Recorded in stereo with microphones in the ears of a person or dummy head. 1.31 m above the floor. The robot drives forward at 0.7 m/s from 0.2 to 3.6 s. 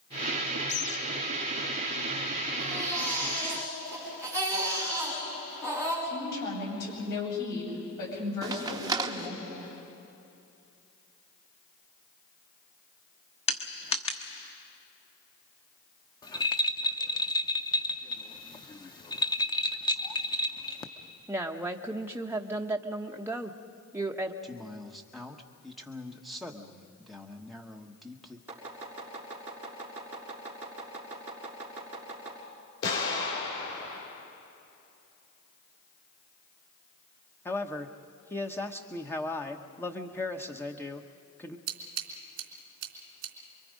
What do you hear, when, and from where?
0.7 s a bird: 40° left (ahead or behind), 0.7 m; by 1.0 s 30° left (ahead or behind), 0.9 m
2.6 s a baby crying: 10° left (ahead or behind), 8 m
6.0 s a woman speaking: 55° left (ahead or behind), 7.5 m
8.4 s a crack: 25° right (ahead or behind), 1.0 m
13.5 s crushing: 30° left (ahead or behind), 1.2 m
16.2 s a rattle: 20° left (ahead or behind), 0.6 m
21.3 s a woman speaking: 15° right (ahead or behind), 1.0 m
24.4 s a man speaking: centre (ahead or behind), 1.3 m
28.5 s chopping: 15° right (ahead or behind), 6.5 m
32.8 s an explosion: 60° left (ahead or behind), 6 m
37.5 s a man speaking: 10° left (ahead or behind), 1.0 m
41.7 s scissors: 75° right (ahead or behind), 3.5 m